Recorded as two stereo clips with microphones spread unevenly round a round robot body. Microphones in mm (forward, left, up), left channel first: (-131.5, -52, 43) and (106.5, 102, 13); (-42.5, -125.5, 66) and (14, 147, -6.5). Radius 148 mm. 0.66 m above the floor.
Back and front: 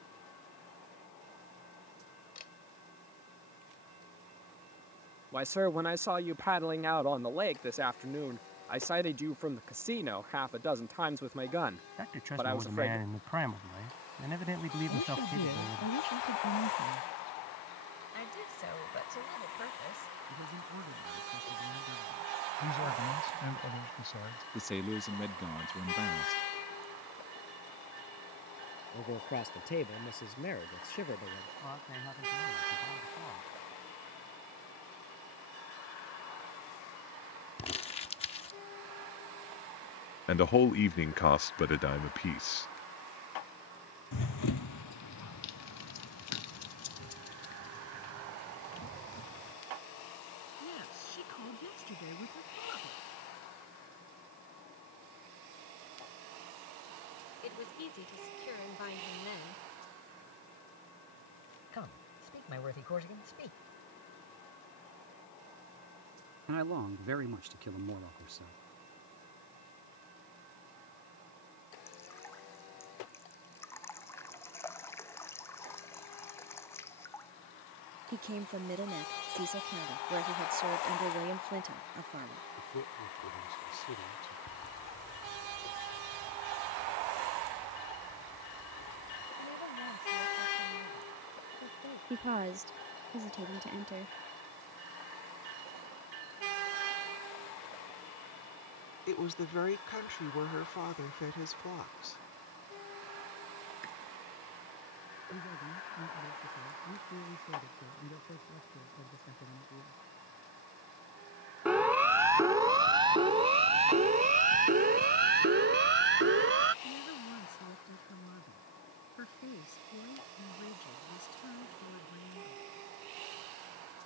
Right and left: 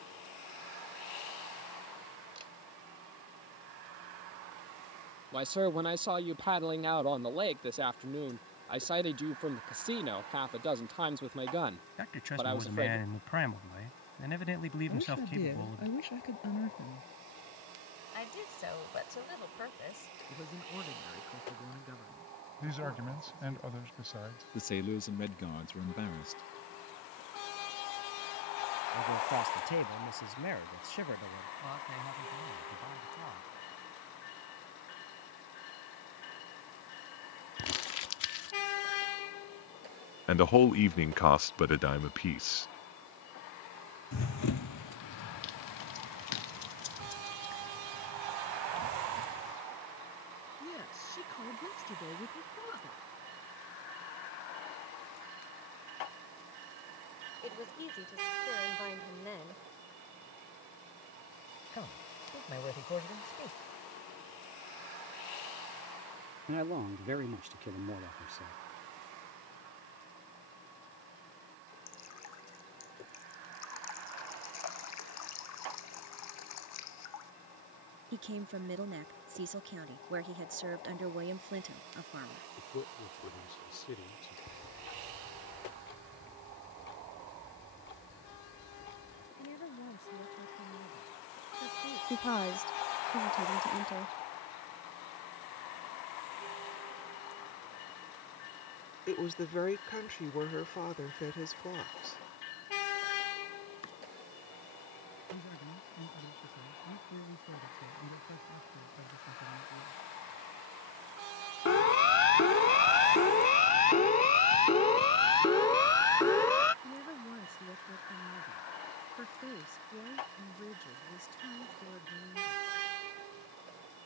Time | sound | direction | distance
2.4 | a camera shutter | 150° left | ?
5.3 | a man speaking | 100° left | ?
12.0 | a man speaking | 50° right | ?
14.9 | a woman speaking | 125° right | ?
18.1 | a woman speaking | 95° right | ?
20.3 | a man speaking | 10° right | ?
22.6 | a man speaking | 165° left | ?
24.5 | a man speaking | 45° right | ?
28.9 | a man speaking | 85° right | ?
31.6 | a man speaking | 65° right | ?
37.6 | crumpling | 75° right | ?
40.3 | a man speaking | 115° right | ?
44.1 | running footsteps | 125° right | ?
50.6 | a woman speaking | straight behind | ?
57.4 | a woman speaking | 175° left | ?
61.7 | a man speaking | 170° right | ?
66.5 | a man speaking | 30° left | ?
71.9 | dripping | 65° right | ?
78.1 | a woman speaking | 80° left | ?
82.6 | a man speaking | 150° right | ?
84.5 | ticking | 160° right | ?
89.4 | a woman speaking | 145° right | ?
92.1 | a woman speaking | 20° right | ?
99.1 | a woman speaking | 170° right | ?
103.8 | chopping | 30° right | ?
105.3 | a man speaking | 85° right | ?
111.7 | a siren | 55° right | ?
116.8 | a woman speaking | 175° left | ?